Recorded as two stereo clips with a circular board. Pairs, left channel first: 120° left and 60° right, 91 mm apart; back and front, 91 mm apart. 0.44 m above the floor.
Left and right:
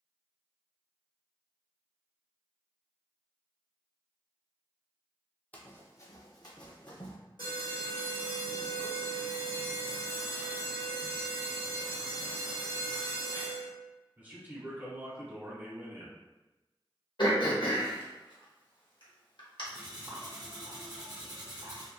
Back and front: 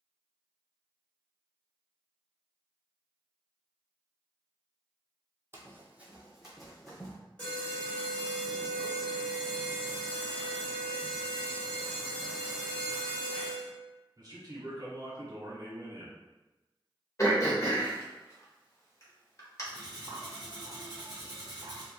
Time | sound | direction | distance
5.5 | running footsteps | 50° left | 0.6 m
7.4 | an alarm | 105° left | 1.4 m
14.2 | a man speaking | straight ahead | 1.1 m
17.2 | throat clearing | 135° left | 0.9 m
19.6 | cutlery clinking | 30° right | 0.9 m